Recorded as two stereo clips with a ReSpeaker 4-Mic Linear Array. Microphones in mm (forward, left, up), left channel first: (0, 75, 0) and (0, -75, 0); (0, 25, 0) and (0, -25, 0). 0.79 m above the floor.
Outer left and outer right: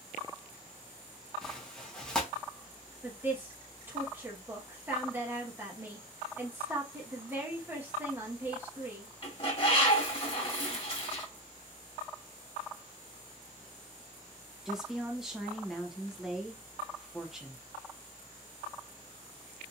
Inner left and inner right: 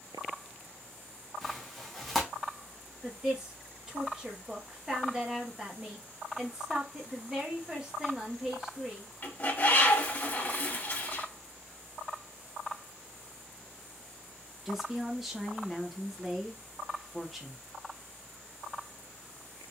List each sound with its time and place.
1.4 s tearing paper: 5° left (ahead or behind), 1.0 m
3.0 s a woman speaking: 15° right (ahead or behind), 1.5 m
9.2 s a bird: 40° left (ahead or behind), 1.2 m
14.7 s a woman speaking: 5° right (ahead or behind), 1.0 m